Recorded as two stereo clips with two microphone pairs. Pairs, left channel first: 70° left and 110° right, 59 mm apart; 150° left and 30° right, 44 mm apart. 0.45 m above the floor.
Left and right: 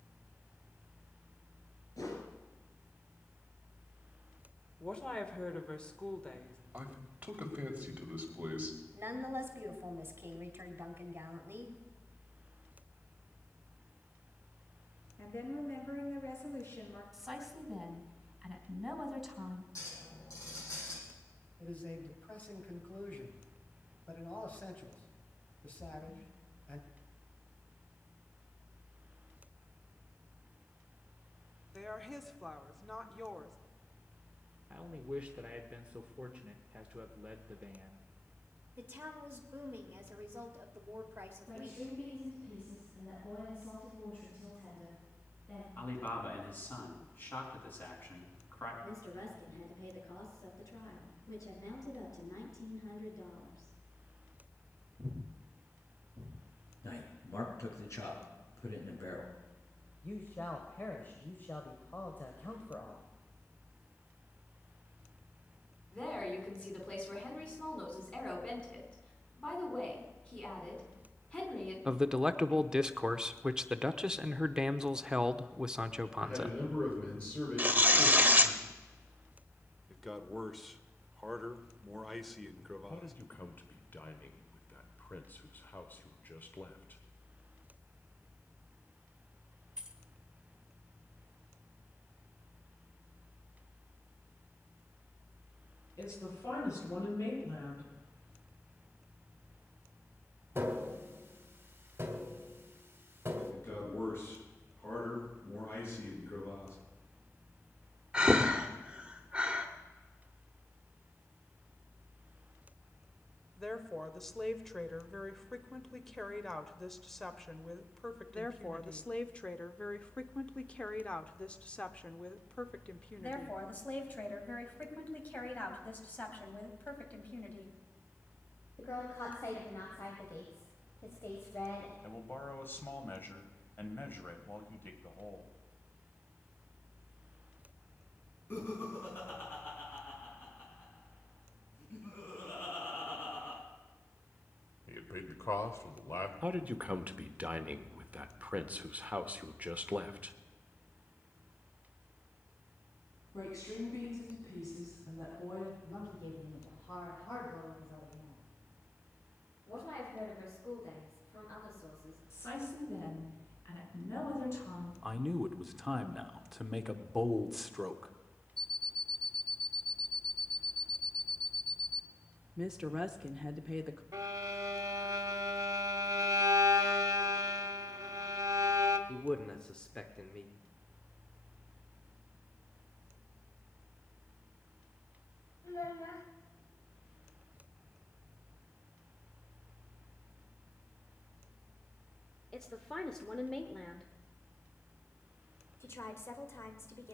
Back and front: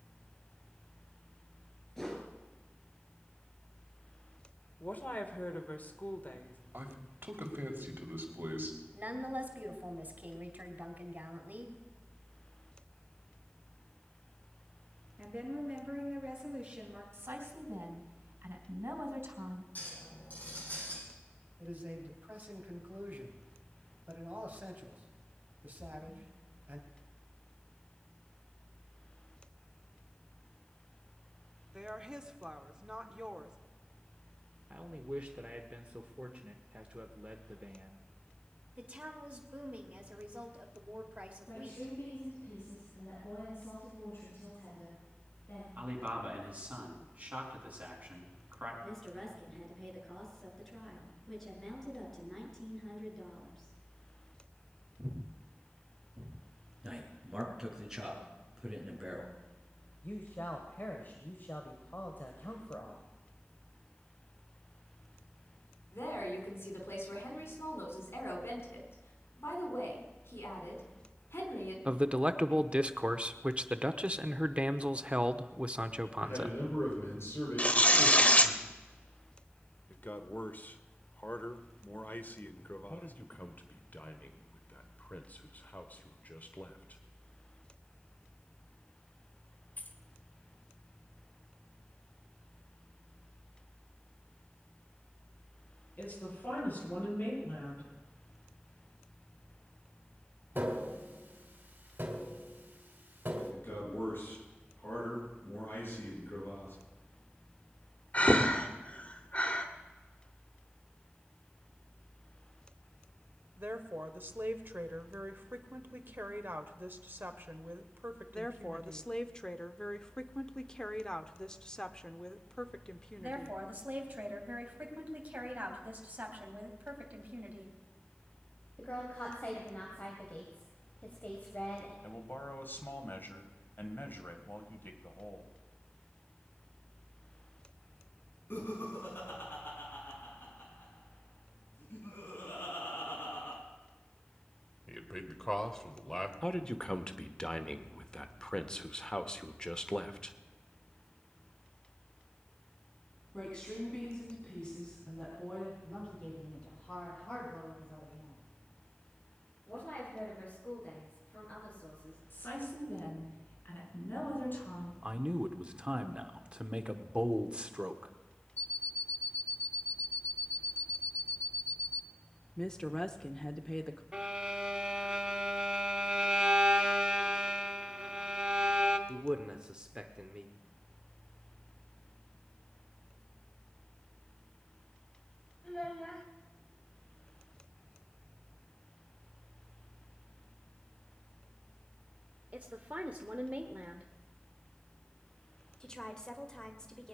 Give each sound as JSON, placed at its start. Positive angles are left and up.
{"t": 2.0, "sound": "a whoosh", "azimuth_deg": 65, "distance_m": 3.0}
{"t": 4.8, "sound": "a woman speaking", "azimuth_deg": 135, "distance_m": 1.6}
{"t": 6.7, "sound": "a man speaking", "azimuth_deg": -50, "distance_m": 2.5}
{"t": 8.9, "sound": "a woman speaking", "azimuth_deg": -70, "distance_m": 2.5}
{"t": 15.2, "sound": "a woman speaking", "azimuth_deg": 30, "distance_m": 6.0}
{"t": 17.1, "sound": "a woman speaking", "azimuth_deg": -25, "distance_m": 3.5}
{"t": 19.8, "sound": "a clink", "azimuth_deg": 100, "distance_m": 9.0}
{"t": 21.6, "sound": "a man speaking", "azimuth_deg": 10, "distance_m": 3.5}
{"t": 25.8, "sound": "a splash", "azimuth_deg": 45, "distance_m": 3.5}
{"t": 31.7, "sound": "a woman speaking", "azimuth_deg": -15, "distance_m": 1.1}
{"t": 34.7, "sound": "a man speaking", "azimuth_deg": -60, "distance_m": 1.2}
{"t": 38.8, "sound": "a woman speaking", "azimuth_deg": -65, "distance_m": 1.8}
{"t": 41.5, "sound": "a woman speaking", "azimuth_deg": 125, "distance_m": 5.5}
{"t": 45.8, "sound": "a man speaking", "azimuth_deg": 20, "distance_m": 5.0}
{"t": 48.8, "sound": "a woman speaking", "azimuth_deg": 65, "distance_m": 6.0}
{"t": 55.0, "sound": "breathing", "azimuth_deg": -70, "distance_m": 2.0}
{"t": 56.8, "sound": "a man speaking", "azimuth_deg": 45, "distance_m": 5.5}
{"t": 60.0, "sound": "a man speaking", "azimuth_deg": 120, "distance_m": 1.5}
{"t": 65.9, "sound": "a woman speaking", "azimuth_deg": 140, "distance_m": 4.5}
{"t": 71.8, "sound": "a man speaking", "azimuth_deg": -45, "distance_m": 0.8}
{"t": 76.2, "sound": "a man speaking", "azimuth_deg": 135, "distance_m": 8.0}
{"t": 77.6, "sound": "tearing paper", "azimuth_deg": -165, "distance_m": 1.2}
{"t": 79.9, "sound": "a man speaking", "azimuth_deg": 160, "distance_m": 1.1}
{"t": 82.9, "sound": "a man speaking", "azimuth_deg": 115, "distance_m": 1.2}
{"t": 89.8, "sound": "keys jangling", "azimuth_deg": 175, "distance_m": 1.2}
{"t": 96.0, "sound": "a woman speaking", "azimuth_deg": 100, "distance_m": 9.5}
{"t": 100.5, "sound": "tapping", "azimuth_deg": -65, "distance_m": 2.5}
{"t": 103.5, "sound": "a man speaking", "azimuth_deg": 115, "distance_m": 8.0}
{"t": 108.1, "sound": "breathing", "azimuth_deg": -175, "distance_m": 1.5}
{"t": 113.6, "sound": "a woman speaking", "azimuth_deg": -15, "distance_m": 1.3}
{"t": 118.3, "sound": "a woman speaking", "azimuth_deg": 105, "distance_m": 0.8}
{"t": 123.2, "sound": "a woman speaking", "azimuth_deg": 15, "distance_m": 3.0}
{"t": 128.8, "sound": "a woman speaking", "azimuth_deg": 100, "distance_m": 2.5}
{"t": 132.0, "sound": "a man speaking", "azimuth_deg": 120, "distance_m": 1.9}
{"t": 138.5, "sound": "laughter", "azimuth_deg": 120, "distance_m": 5.5}
{"t": 144.9, "sound": "a man speaking", "azimuth_deg": 70, "distance_m": 1.5}
{"t": 146.4, "sound": "a man speaking", "azimuth_deg": -155, "distance_m": 1.0}
{"t": 153.3, "sound": "a woman speaking", "azimuth_deg": 80, "distance_m": 4.5}
{"t": 155.8, "sound": "a woman speaking", "azimuth_deg": 80, "distance_m": 8.0}
{"t": 159.7, "sound": "a woman speaking", "azimuth_deg": 90, "distance_m": 8.0}
{"t": 162.3, "sound": "a woman speaking", "azimuth_deg": 110, "distance_m": 5.5}
{"t": 165.0, "sound": "a man speaking", "azimuth_deg": -25, "distance_m": 1.1}
{"t": 168.6, "sound": "an alarm clock", "azimuth_deg": 140, "distance_m": 0.5}
{"t": 172.6, "sound": "a woman speaking", "azimuth_deg": -170, "distance_m": 0.8}
{"t": 174.1, "sound": "a violin", "azimuth_deg": -100, "distance_m": 1.1}
{"t": 179.1, "sound": "a man speaking", "azimuth_deg": 15, "distance_m": 0.9}
{"t": 185.6, "sound": "a child speaking", "azimuth_deg": 75, "distance_m": 2.5}
{"t": 192.5, "sound": "a woman speaking", "azimuth_deg": 0, "distance_m": 1.0}
{"t": 195.8, "sound": "a woman speaking", "azimuth_deg": 80, "distance_m": 1.6}